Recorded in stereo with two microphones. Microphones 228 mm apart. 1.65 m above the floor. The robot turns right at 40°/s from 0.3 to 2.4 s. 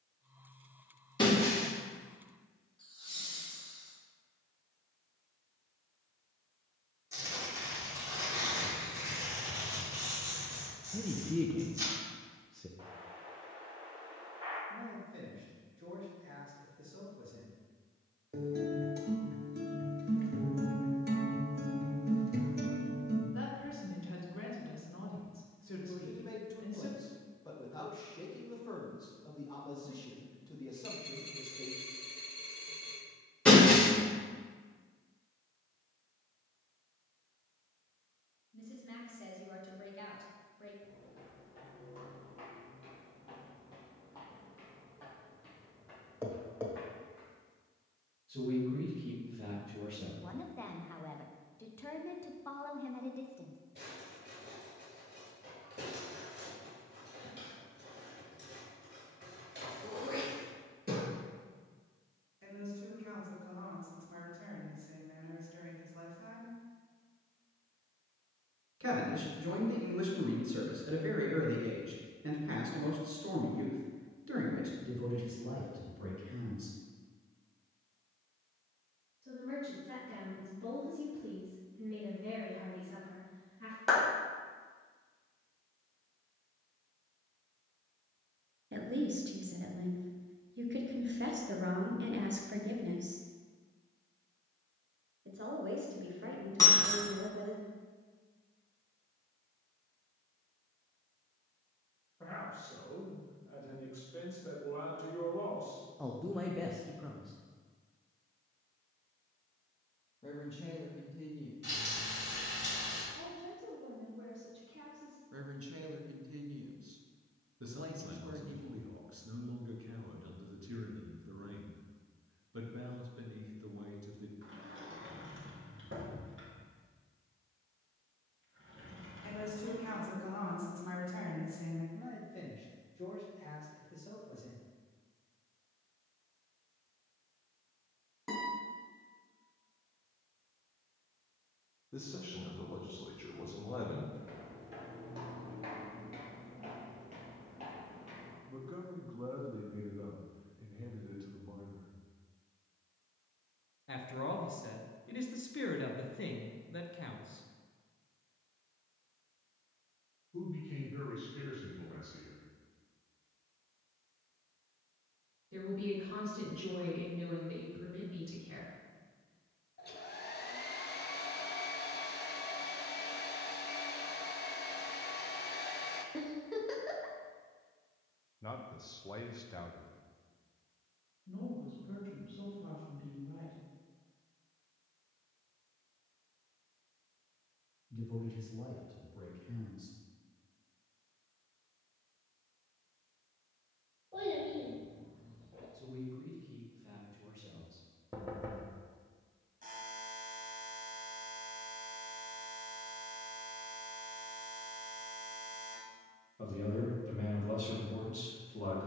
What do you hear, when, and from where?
1.2 s breaking glass: 20° left (ahead or behind), 1.5 m; by 1.7 s 35° left (ahead or behind), 1.5 m
2.8 s laughter: 20° left (ahead or behind), 0.7 m
7.1 s tearing paper: 15° right (ahead or behind), 1.3 m
10.9 s a man speaking: centre (ahead or behind), 0.6 m
12.8 s an explosion: 20° right (ahead or behind), 1.1 m
14.7 s a man speaking: 60° right (ahead or behind), 1.8 m
18.3 s a guitar: 45° right (ahead or behind), 0.8 m
23.3 s a woman speaking: 70° left (ahead or behind), 1.4 m
25.9 s a man speaking: 15° left (ahead or behind), 1.3 m
30.8 s a dropped coin: 20° left (ahead or behind), 1.0 m
33.5 s breaking glass: 5° left (ahead or behind), 2.5 m
38.5 s a woman speaking: 55° left (ahead or behind), 1.7 m
40.8 s footsteps: 45° left (ahead or behind), 2.5 m; by 47.2 s 5° right (ahead or behind), 4 m
46.2 s tapping: 10° right (ahead or behind), 1.1 m
48.3 s a man speaking: 25° right (ahead or behind), 2.5 m
50.2 s a woman speaking: 10° left (ahead or behind), 0.7 m
53.8 s a drawer: 45° right (ahead or behind), 2 m
59.8 s throat clearing: 40° right (ahead or behind), 2.0 m
62.4 s a woman speaking: 70° right (ahead or behind), 2 m
68.8 s a man speaking: 75° right (ahead or behind), 1.3 m
74.8 s a man speaking: 75° right (ahead or behind), 2.5 m
79.2 s a woman speaking: 45° right (ahead or behind), 2.5 m
83.9 s a clap: centre (ahead or behind), 1.7 m
88.7 s a woman speaking: 50° right (ahead or behind), 0.9 m
95.2 s a woman speaking: 60° right (ahead or behind), 1.1 m
96.6 s breaking glass: 15° left (ahead or behind), 2 m
102.2 s a man speaking: 15° left (ahead or behind), 2.5 m
106.0 s a woman speaking: centre (ahead or behind), 0.5 m
110.2 s a woman speaking: 30° left (ahead or behind), 0.9 m
111.6 s frying: 50° right (ahead or behind), 2.5 m
113.1 s a woman speaking: 55° right (ahead or behind), 0.9 m
115.3 s a woman speaking: 80° right, 0.7 m
117.6 s a man speaking: 80° right, 0.9 m
124.4 s a sliding door: 60° right (ahead or behind), 1.2 m
129.2 s a woman speaking: 70° left (ahead or behind), 1.8 m
131.9 s a man speaking: 30° left (ahead or behind), 2.0 m
138.3 s a guitar: centre (ahead or behind), 2 m
141.9 s a man speaking: 10° left (ahead or behind), 1.0 m
144.1 s footsteps: 10° right (ahead or behind), 1.8 m; by 148.4 s 30° right (ahead or behind), 3 m
148.5 s a man speaking: 20° right (ahead or behind), 0.8 m
153.9 s a man speaking: 55° left (ahead or behind), 0.7 m
160.3 s a man speaking: 55° left (ahead or behind), 2.5 m
165.5 s a woman speaking: 70° right (ahead or behind), 2.5 m
169.8 s a hair dryer: 45° left (ahead or behind), 0.6 m
176.1 s a giggle: centre (ahead or behind), 1.0 m
178.4 s a man speaking: 15° left (ahead or behind), 0.5 m
181.3 s a woman speaking: 60° left (ahead or behind), 2.5 m
187.9 s a man speaking: 15° left (ahead or behind), 1.6 m
194.1 s a child speaking: 25° right (ahead or behind), 2 m
195.7 s a man speaking: 15° right (ahead or behind), 1.9 m
198.1 s knocking: 15° right (ahead or behind), 0.8 m
199.6 s a buzzer: 35° right (ahead or behind), 0.8 m
206.4 s a man speaking: 30° left (ahead or behind), 2.0 m